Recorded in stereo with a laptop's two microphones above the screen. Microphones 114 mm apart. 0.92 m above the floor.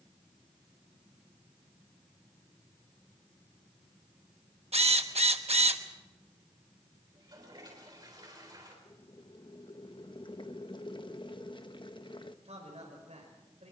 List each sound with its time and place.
4.7 s a drill: 65° right (ahead or behind), 1.2 m
7.1 s a toilet flushing: 40° right (ahead or behind), 4 m
8.8 s boiling: 45° left (ahead or behind), 0.9 m
12.4 s a man speaking: 75° right (ahead or behind), 5 m